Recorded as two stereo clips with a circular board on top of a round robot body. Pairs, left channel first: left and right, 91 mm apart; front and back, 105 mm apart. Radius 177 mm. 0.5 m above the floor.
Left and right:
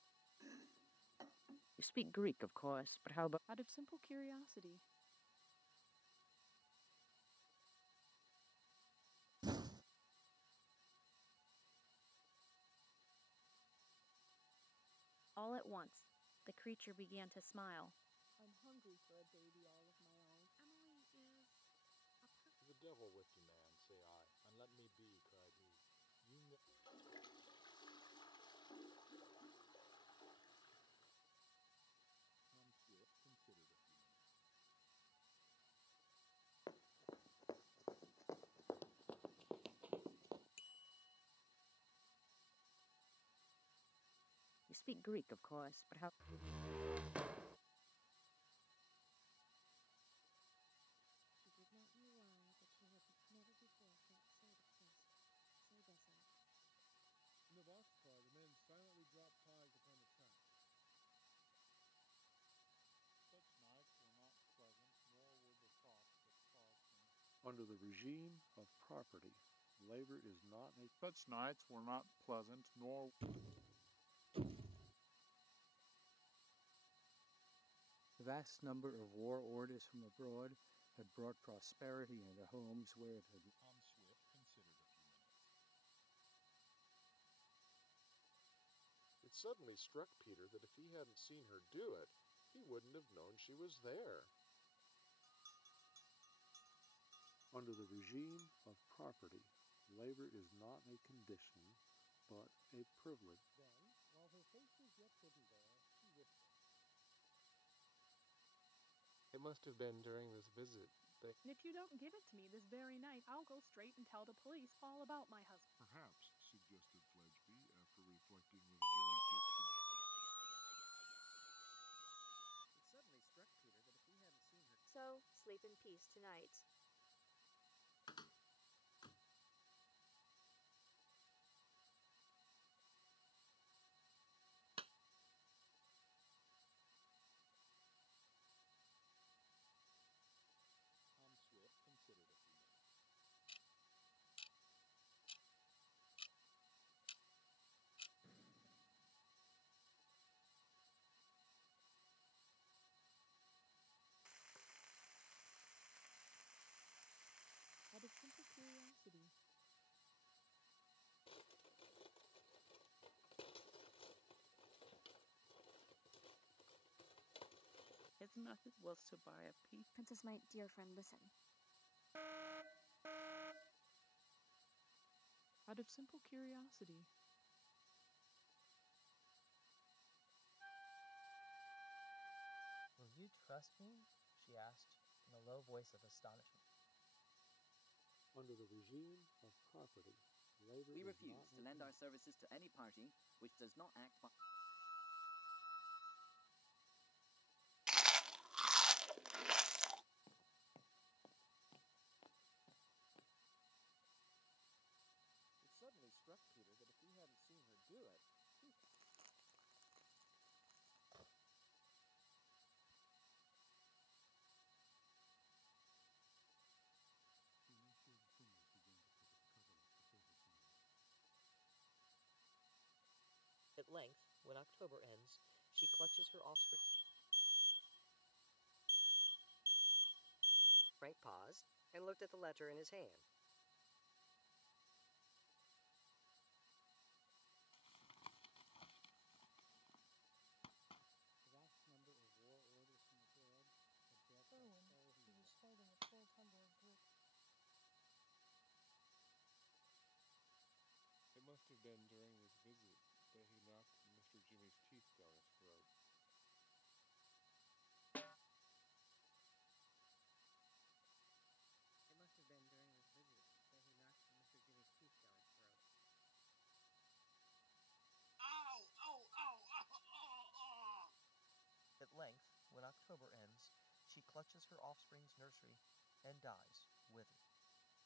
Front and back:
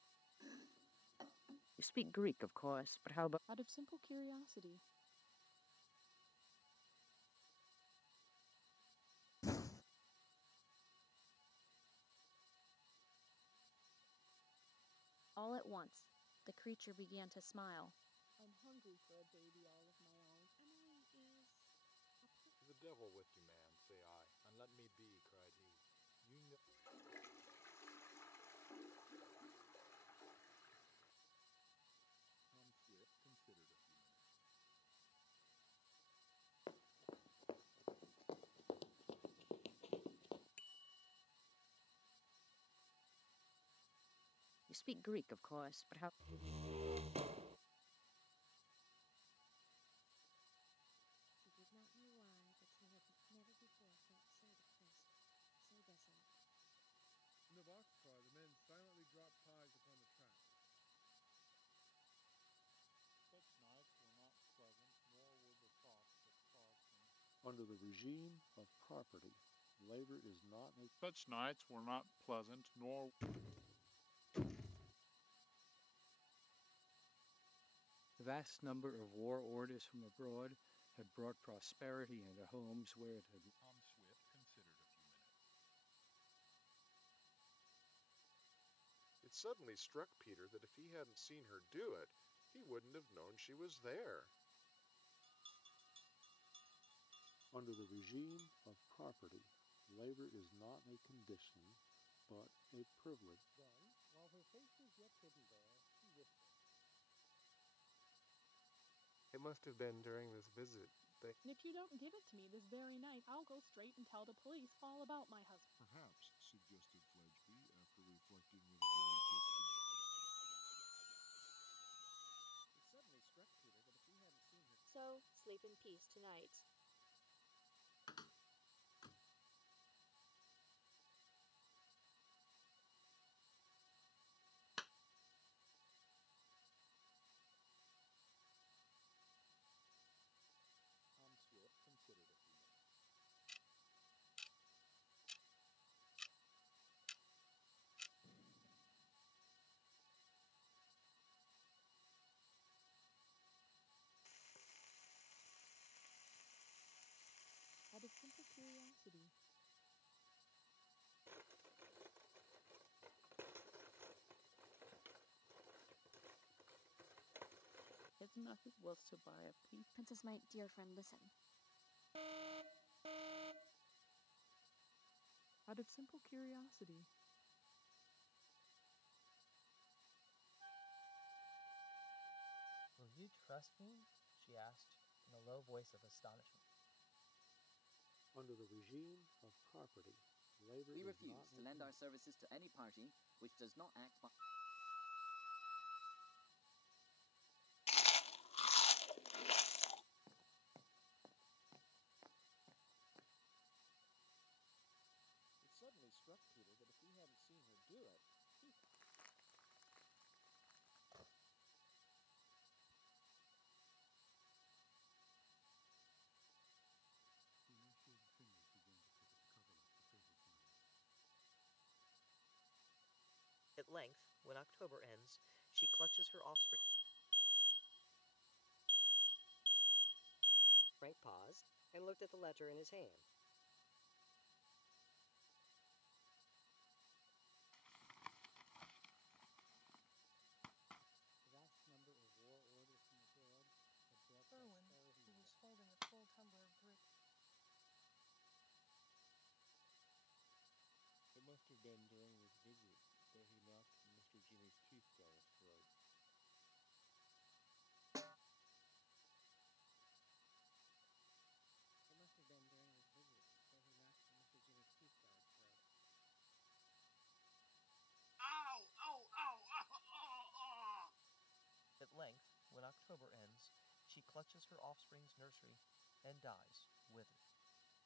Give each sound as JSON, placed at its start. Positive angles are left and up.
{"t": 0.4, "sound": "chopping", "azimuth_deg": -135}
{"t": 1.8, "sound": "a woman speaking", "azimuth_deg": 45}
{"t": 3.5, "sound": "a woman speaking", "azimuth_deg": -165}
{"t": 9.4, "sound": "an explosion", "azimuth_deg": -55}
{"t": 15.4, "sound": "a woman speaking", "azimuth_deg": 30}
{"t": 18.4, "sound": "a woman speaking", "azimuth_deg": -140}
{"t": 20.6, "sound": "a woman speaking", "azimuth_deg": -170}
{"t": 22.6, "sound": "a man speaking", "azimuth_deg": 70}
{"t": 26.7, "sound": "a toilet flushing", "azimuth_deg": 65}
{"t": 32.5, "sound": "a man speaking", "azimuth_deg": -120}
{"t": 36.7, "sound": "running footsteps", "azimuth_deg": 45}
{"t": 40.6, "sound": "a bicycle bell", "azimuth_deg": 80}
{"t": 44.7, "sound": "a woman speaking", "azimuth_deg": 95}
{"t": 46.2, "sound": "a door slam", "azimuth_deg": -165}
{"t": 51.4, "sound": "a woman speaking", "azimuth_deg": -60}
{"t": 57.5, "sound": "a man speaking", "azimuth_deg": -70}
{"t": 63.3, "sound": "a man speaking", "azimuth_deg": -135}
{"t": 67.4, "sound": "a man speaking", "azimuth_deg": -25}
{"t": 71.0, "sound": "a man speaking", "azimuth_deg": -90}
{"t": 73.2, "sound": "a thud", "azimuth_deg": -85}
{"t": 78.2, "sound": "a man speaking", "azimuth_deg": -100}
{"t": 83.6, "sound": "a man speaking", "azimuth_deg": -80}
{"t": 89.2, "sound": "a man speaking", "azimuth_deg": 90}
{"t": 95.2, "sound": "a bell", "azimuth_deg": -145}
{"t": 97.5, "sound": "a man speaking", "azimuth_deg": 35}
{"t": 103.5, "sound": "a man speaking", "azimuth_deg": -110}
{"t": 109.3, "sound": "a man speaking", "azimuth_deg": -65}
{"t": 111.4, "sound": "a woman speaking", "azimuth_deg": -150}
{"t": 115.8, "sound": "a man speaking", "azimuth_deg": -20}
{"t": 118.8, "sound": "a siren", "azimuth_deg": 20}
{"t": 122.8, "sound": "a man speaking", "azimuth_deg": 30}
{"t": 124.9, "sound": "a woman speaking", "azimuth_deg": 155}
{"t": 128.1, "sound": "a cupboard door", "azimuth_deg": 50}
{"t": 134.8, "sound": "a clap", "azimuth_deg": -90}
{"t": 141.2, "sound": "a man speaking", "azimuth_deg": -130}
{"t": 143.5, "sound": "ticking", "azimuth_deg": 85}
{"t": 148.2, "sound": "an explosion", "azimuth_deg": 10}
{"t": 154.2, "sound": "frying", "azimuth_deg": -10}
{"t": 157.9, "sound": "a woman speaking", "azimuth_deg": -70}
{"t": 161.3, "sound": "a drawer", "azimuth_deg": 110}
{"t": 168.2, "sound": "a woman speaking", "azimuth_deg": 10}
{"t": 169.9, "sound": "a woman speaking", "azimuth_deg": 45}
{"t": 172.2, "sound": "an alarm", "azimuth_deg": -155}
{"t": 175.7, "sound": "a woman speaking", "azimuth_deg": 10}
{"t": 180.6, "sound": "a flute", "azimuth_deg": -175}
{"t": 183.0, "sound": "a man speaking", "azimuth_deg": 45}
{"t": 188.3, "sound": "a man speaking", "azimuth_deg": 90}
{"t": 190.9, "sound": "a man speaking", "azimuth_deg": 135}
{"t": 194.4, "sound": "a flute", "azimuth_deg": 80}
{"t": 197.9, "sound": "chewing", "azimuth_deg": -5}
{"t": 200.3, "sound": "footsteps", "azimuth_deg": 125}
{"t": 205.6, "sound": "a man speaking", "azimuth_deg": -25}
{"t": 208.8, "sound": "crumpling", "azimuth_deg": -80}
{"t": 211.1, "sound": "a gunshot", "azimuth_deg": -130}
{"t": 212.9, "sound": "whispering", "azimuth_deg": -140}
{"t": 217.7, "sound": "a man speaking", "azimuth_deg": 110}
{"t": 223.8, "sound": "a man speaking", "azimuth_deg": -90}
{"t": 225.8, "sound": "an alarm", "azimuth_deg": -145}
{"t": 231.0, "sound": "a man speaking", "azimuth_deg": -5}
{"t": 237.7, "sound": "tapping", "azimuth_deg": 80}
{"t": 241.4, "sound": "a man speaking", "azimuth_deg": -120}
{"t": 244.5, "sound": "a woman speaking", "azimuth_deg": -90}
{"t": 246.0, "sound": "a clap", "azimuth_deg": -95}
{"t": 251.3, "sound": "a man speaking", "azimuth_deg": 0}
{"t": 258.1, "sound": "a snare drum", "azimuth_deg": 150}
{"t": 262.1, "sound": "a man speaking", "azimuth_deg": 30}
{"t": 268.4, "sound": "a shout", "azimuth_deg": -105}
{"t": 272.0, "sound": "a man speaking", "azimuth_deg": 45}